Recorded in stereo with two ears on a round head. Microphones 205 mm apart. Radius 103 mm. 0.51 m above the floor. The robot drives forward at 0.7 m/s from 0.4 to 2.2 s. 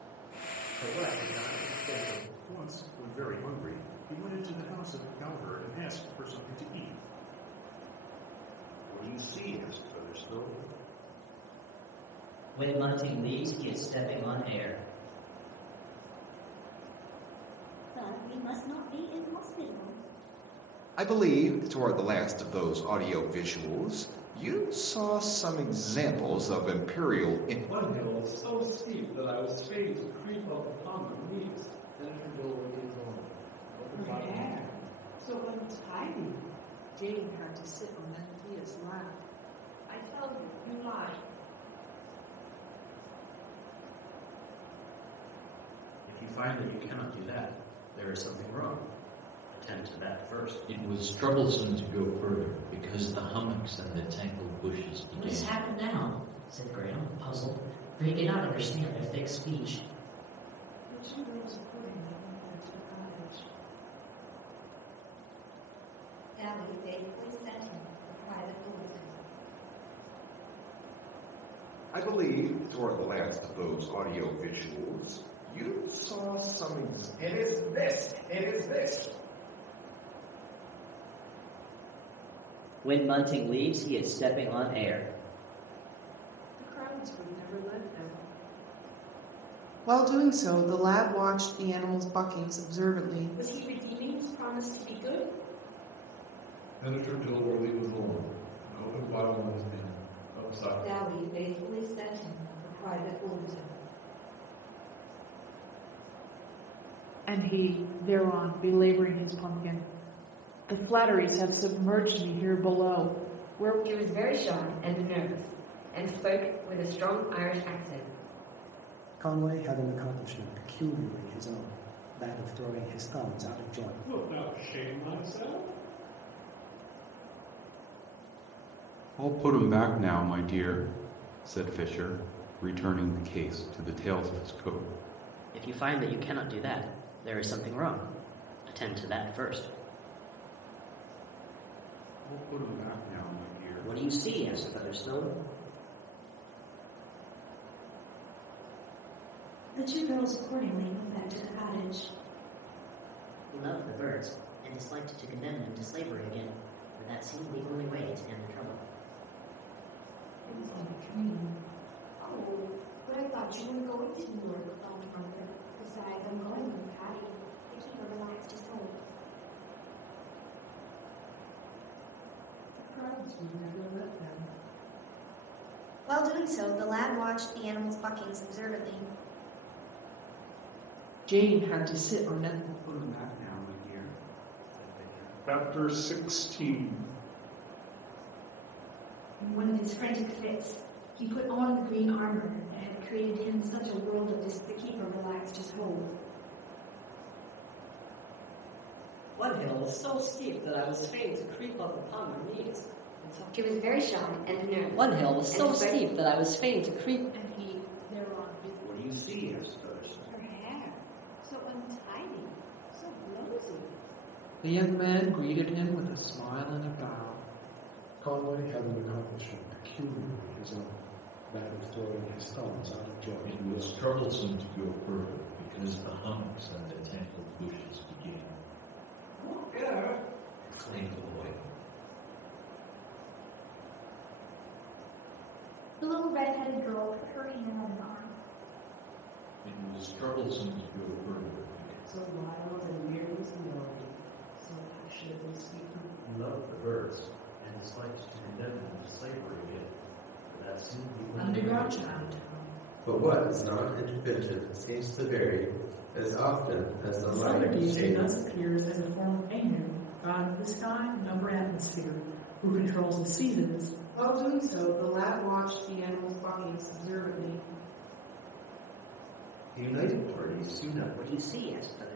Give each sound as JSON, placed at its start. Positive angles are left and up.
{"t": 0.8, "sound": "a man speaking", "side_deg": -10, "distance_m": 1.8}
{"t": 2.5, "sound": "a man speaking", "side_deg": 15, "distance_m": 0.8}
{"t": 8.9, "sound": "a man speaking", "side_deg": 35, "distance_m": 1.2}
{"t": 12.6, "sound": "a man speaking", "side_deg": 55, "distance_m": 2.5}
{"t": 17.9, "sound": "a woman speaking", "side_deg": 25, "distance_m": 0.9}
{"t": 21.0, "sound": "a man speaking", "side_deg": 0, "distance_m": 0.7}
{"t": 27.6, "sound": "a man speaking", "side_deg": 50, "distance_m": 2.5}
{"t": 32.0, "sound": "a man speaking", "side_deg": -20, "distance_m": 1.8}
{"t": 33.9, "sound": "a woman speaking", "side_deg": 30, "distance_m": 1.7}
{"t": 37.0, "sound": "a woman speaking", "side_deg": 15, "distance_m": 1.0}
{"t": 39.9, "sound": "a woman speaking", "side_deg": 70, "distance_m": 3.0}
{"t": 46.1, "sound": "a man speaking", "side_deg": 50, "distance_m": 1.7}
{"t": 50.7, "sound": "a man speaking", "side_deg": -25, "distance_m": 1.2}
{"t": 55.1, "sound": "a man speaking", "side_deg": 0, "distance_m": 3.0}
{"t": 60.9, "sound": "a woman speaking", "side_deg": 60, "distance_m": 3.5}
{"t": 66.4, "sound": "a woman speaking", "side_deg": 45, "distance_m": 3.0}
{"t": 71.9, "sound": "a man speaking", "side_deg": 10, "distance_m": 1.2}
{"t": 77.2, "sound": "a man speaking", "side_deg": 15, "distance_m": 3.5}
{"t": 82.8, "sound": "a man speaking", "side_deg": -10, "distance_m": 0.7}
{"t": 86.6, "sound": "a woman speaking", "side_deg": -20, "distance_m": 1.3}
{"t": 89.9, "sound": "a woman speaking", "side_deg": -15, "distance_m": 0.7}
{"t": 93.4, "sound": "a woman speaking", "side_deg": 40, "distance_m": 2.0}
{"t": 96.8, "sound": "a man speaking", "side_deg": 45, "distance_m": 2.5}
{"t": 100.8, "sound": "a woman speaking", "side_deg": 20, "distance_m": 1.6}
{"t": 107.3, "sound": "a woman speaking", "side_deg": 10, "distance_m": 0.7}
{"t": 113.8, "sound": "a woman speaking", "side_deg": -10, "distance_m": 2.0}
{"t": 119.2, "sound": "a man speaking", "side_deg": -15, "distance_m": 0.7}
{"t": 124.0, "sound": "a man speaking", "side_deg": 35, "distance_m": 0.9}
{"t": 129.2, "sound": "a man speaking", "side_deg": 0, "distance_m": 0.7}
{"t": 135.5, "sound": "a man speaking", "side_deg": -5, "distance_m": 0.7}
{"t": 142.2, "sound": "a man speaking", "side_deg": 40, "distance_m": 1.0}
{"t": 143.8, "sound": "a man speaking", "side_deg": 25, "distance_m": 1.0}
{"t": 149.7, "sound": "a woman speaking", "side_deg": 45, "distance_m": 1.5}
{"t": 153.5, "sound": "a man speaking", "side_deg": -30, "distance_m": 1.2}
{"t": 160.4, "sound": "a woman speaking", "side_deg": 15, "distance_m": 2.5}
{"t": 162.2, "sound": "a woman speaking", "side_deg": 55, "distance_m": 3.0}
{"t": 167.7, "sound": "a woman speaking", "side_deg": -20, "distance_m": 1.9}
{"t": 172.8, "sound": "a woman speaking", "side_deg": 40, "distance_m": 3.0}
{"t": 176.1, "sound": "a woman speaking", "side_deg": 0, "distance_m": 1.6}
{"t": 181.3, "sound": "a woman speaking", "side_deg": -20, "distance_m": 0.9}
{"t": 182.6, "sound": "a man speaking", "side_deg": 45, "distance_m": 1.7}
{"t": 185.5, "sound": "a man speaking", "side_deg": 5, "distance_m": 1.3}
{"t": 189.4, "sound": "a woman speaking", "side_deg": 70, "distance_m": 3.5}
{"t": 194.7, "sound": "a woman speaking", "side_deg": 45, "distance_m": 3.5}
{"t": 199.4, "sound": "a man speaking", "side_deg": 30, "distance_m": 1.5}
{"t": 203.5, "sound": "a woman speaking", "side_deg": -35, "distance_m": 1.2}
{"t": 204.9, "sound": "a man speaking", "side_deg": -25, "distance_m": 0.8}
{"t": 207.3, "sound": "a woman speaking", "side_deg": 25, "distance_m": 1.8}
{"t": 208.8, "sound": "a man speaking", "side_deg": 35, "distance_m": 1.6}
{"t": 210.3, "sound": "a woman speaking", "side_deg": 35, "distance_m": 0.9}
{"t": 214.6, "sound": "a woman speaking", "side_deg": 25, "distance_m": 0.8}
{"t": 218.2, "sound": "a man speaking", "side_deg": 20, "distance_m": 1.6}
{"t": 223.4, "sound": "a man speaking", "side_deg": 45, "distance_m": 3.0}
{"t": 229.4, "sound": "a man speaking", "side_deg": 35, "distance_m": 1.7}
{"t": 236.0, "sound": "a woman speaking", "side_deg": 45, "distance_m": 2.0}
{"t": 239.6, "sound": "a man speaking", "side_deg": 55, "distance_m": 2.5}
{"t": 242.1, "sound": "a woman speaking", "side_deg": 50, "distance_m": 2.0}
{"t": 246.2, "sound": "a man speaking", "side_deg": 40, "distance_m": 2.5}
{"t": 251.4, "sound": "a woman speaking", "side_deg": 50, "distance_m": 3.0}
{"t": 253.1, "sound": "a man speaking", "side_deg": 45, "distance_m": 2.5}
{"t": 257.3, "sound": "a woman speaking", "side_deg": 55, "distance_m": 1.4}
{"t": 264.1, "sound": "a woman speaking", "side_deg": 50, "distance_m": 1.6}
{"t": 269.8, "sound": "a man speaking", "side_deg": 60, "distance_m": 2.5}
{"t": 271.1, "sound": "a man speaking", "side_deg": -10, "distance_m": 1.0}